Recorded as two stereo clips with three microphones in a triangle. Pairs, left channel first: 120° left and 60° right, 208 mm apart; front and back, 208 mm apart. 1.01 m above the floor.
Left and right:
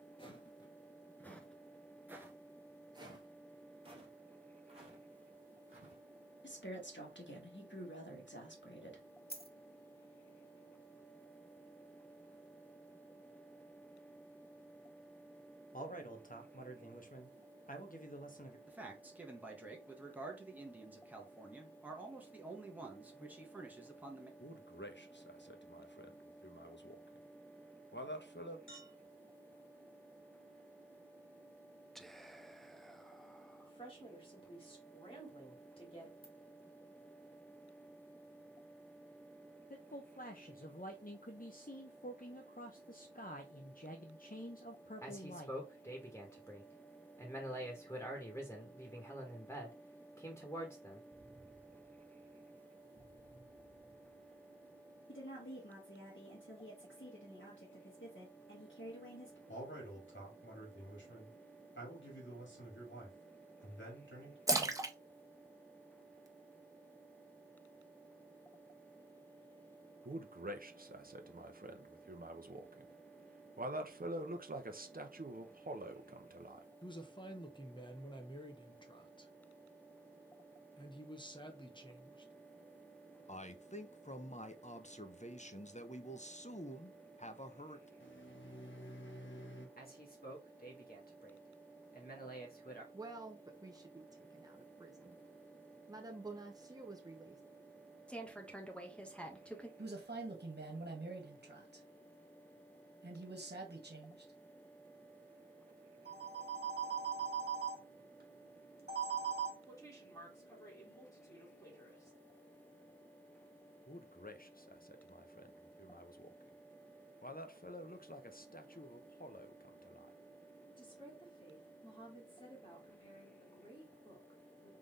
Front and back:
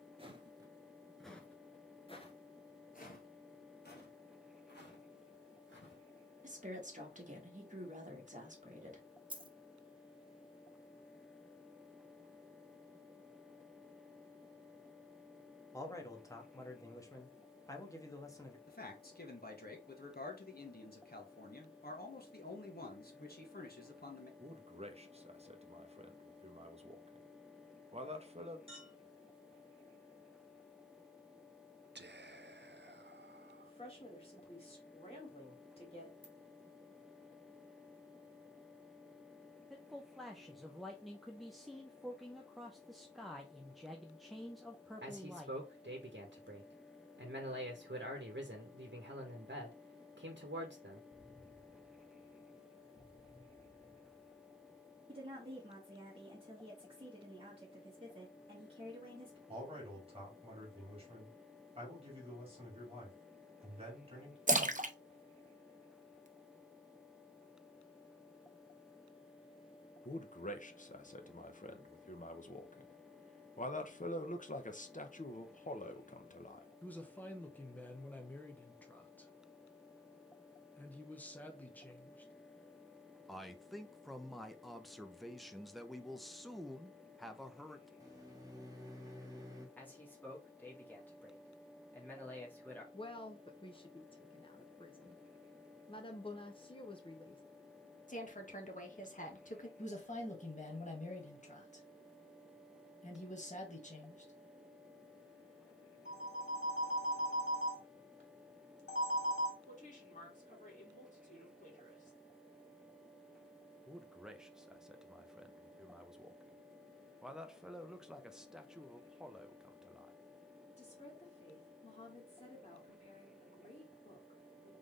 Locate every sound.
0.2 s footsteps: 155° left, 1.1 m; by 6.1 s 5° right, 3 m
6.4 s a woman speaking: 135° left, 1.5 m
9.3 s a dropped coin: 125° left, 0.5 m
15.7 s a man speaking: 70° left, 1.0 m
18.7 s a man speaking: 20° left, 1.3 m
24.4 s a man speaking: 125° left, 0.9 m
28.7 s a clink: 120° left, 1.6 m
31.9 s whispering: 150° right, 0.6 m
33.6 s a woman speaking: 60° left, 3 m
36.2 s a ringtone: 5° left, 2.5 m
39.7 s a man speaking: 90° left, 0.5 m
45.0 s a man speaking: 170° right, 0.9 m
51.1 s an explosion: straight ahead, 1.8 m
55.1 s a woman speaking: 120° left, 1.4 m
59.5 s a man speaking: 120° left, 2 m
64.5 s a splash: 130° right, 0.5 m
70.0 s a man speaking: 35° right, 0.8 m
76.8 s a man speaking: 75° left, 0.8 m
83.3 s a man speaking: 90° left, 0.6 m
88.0 s a microwave: 110° left, 1.0 m
89.8 s a man speaking: 80° left, 1.7 m
92.9 s a woman speaking: 15° right, 0.7 m
98.1 s a woman speaking: 35° left, 1.3 m
99.8 s a man speaking: 45° right, 1.6 m
106.0 s a phone ringing: 25° right, 1.5 m
109.6 s a woman speaking: 45° left, 2.5 m
113.9 s a man speaking: 95° left, 0.6 m
120.8 s a woman speaking: 55° left, 2.5 m